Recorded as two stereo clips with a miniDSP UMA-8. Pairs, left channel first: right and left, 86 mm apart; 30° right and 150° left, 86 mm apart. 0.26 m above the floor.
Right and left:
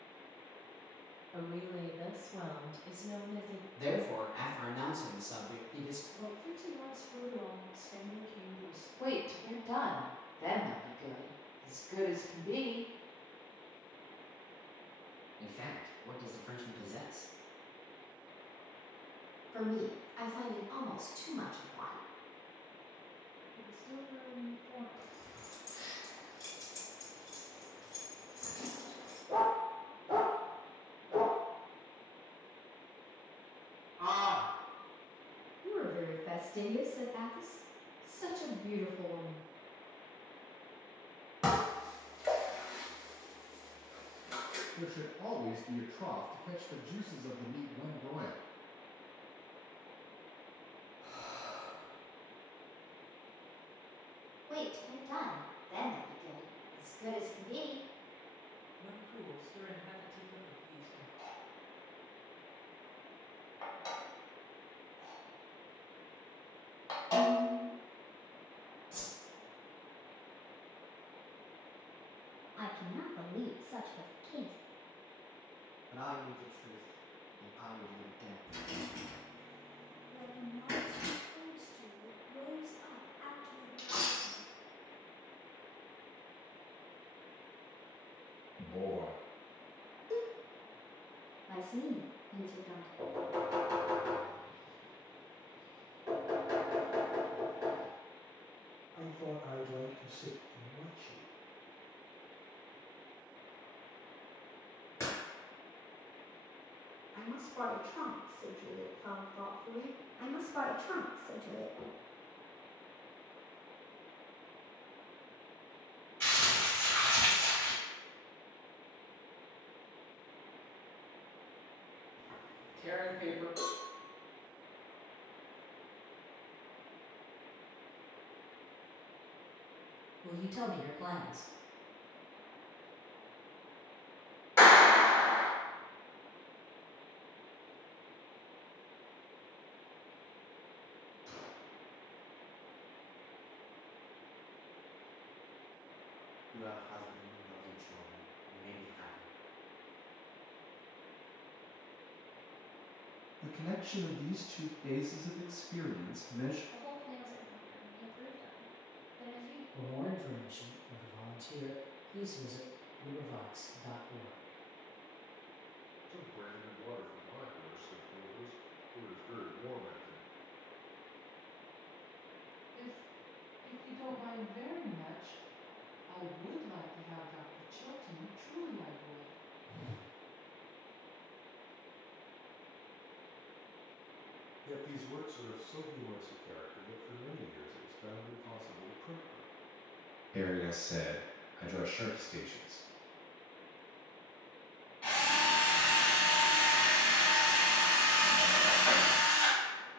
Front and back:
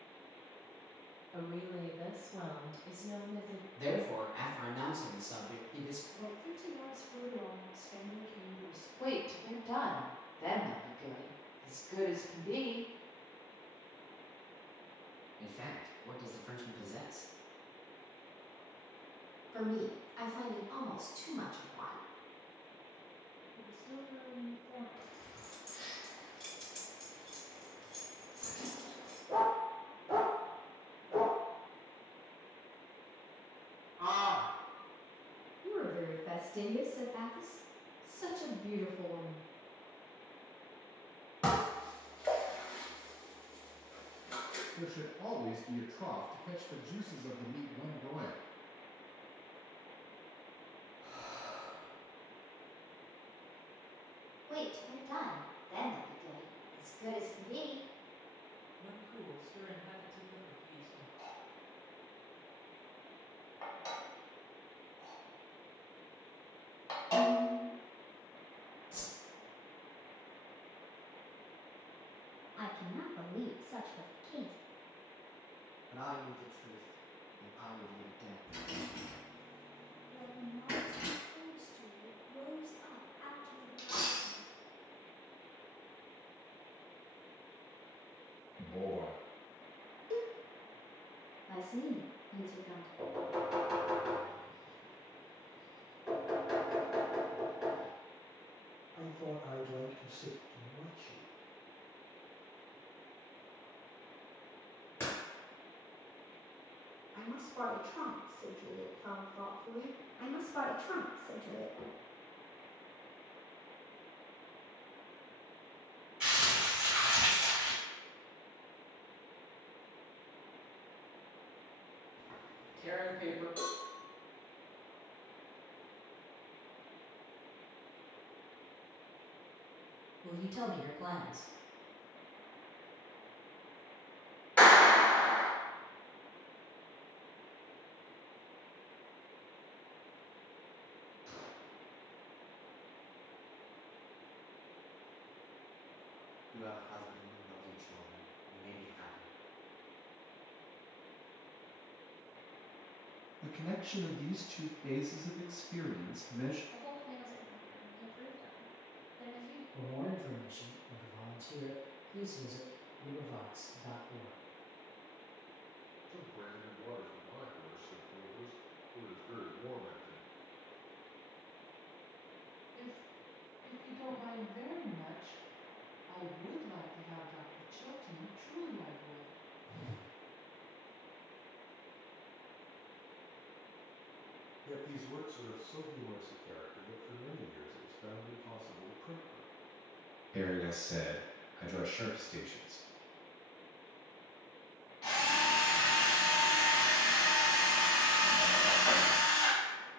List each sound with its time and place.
1.3 s a woman speaking: 110° left, 1.4 m; by 3.6 s 175° right, 1.3 m
3.8 s a woman speaking: 120° left, 1.2 m
6.1 s a woman speaking: 150° right, 1.6 m
9.0 s a woman speaking: 60° right, 1.1 m
15.4 s a man speaking: 95° left, 1.5 m
19.5 s a woman speaking: 125° left, 1.2 m
23.6 s a woman speaking: 80° right, 1.7 m
25.0 s keys jangling: 110° right, 1.1 m
29.3 s a dog barking: 110° left, 1.0 m
34.0 s a scream: 125° left, 1.8 m
35.6 s a woman speaking: 120° left, 1.4 m
41.4 s dishes clattering: 15° left, 0.6 m
44.8 s a man speaking: 80° left, 0.9 m
51.0 s breathing: 145° right, 1.4 m
54.5 s a woman speaking: 35° left, 1.5 m
58.8 s a man speaking: 120° left, 1.9 m
61.2 s cutlery clinking: 60° right, 0.8 m
67.1 s a snare drum: 60° right, 1.1 m
68.9 s a whoosh: 160° right, 1.2 m
72.6 s a woman speaking: 115° left, 1.0 m
75.9 s a man speaking: 125° left, 1.1 m
78.5 s a rattle: 105° left, 1.9 m
80.1 s a woman speaking: 5° left, 1.3 m
83.8 s a dropped coin: 10° right, 0.6 m
88.6 s a man speaking: 105° right, 0.9 m
90.1 s a cowbell: 145° left, 0.8 m
91.5 s a woman speaking: 25° right, 1.1 m
93.0 s knocking: 65° left, 1.0 m
98.9 s a man speaking: 25° left, 1.1 m
105.0 s a door slam: 70° right, 1.1 m
107.1 s a woman speaking: 115° left, 1.7 m
110.2 s a woman speaking: 15° right, 0.9 m
111.8 s knocking: 15° left, 0.8 m
116.2 s crumpling: 145° right, 1.4 m
122.2 s tearing paper: 100° left, 1.6 m
123.6 s a cowbell: 90° right, 1.4 m
130.2 s a woman speaking: 175° left, 1.3 m
134.6 s a clap: 80° right, 0.8 m
141.3 s a gunshot: 115° left, 1.2 m
146.5 s a man speaking: 125° right, 1.7 m
153.4 s a man speaking: 160° right, 1.0 m
156.7 s a woman speaking: 45° left, 1.2 m
159.7 s a man speaking: 105° left, 1.7 m
166.1 s a man speaking: 120° left, 1.8 m
172.8 s a woman speaking: 115° left, 1.4 m
179.7 s a whoosh: 40° right, 0.5 m
184.7 s a man speaking: 70° right, 1.4 m
190.3 s a man speaking: 135° right, 1.0 m
195.0 s a drill: 20° right, 0.9 m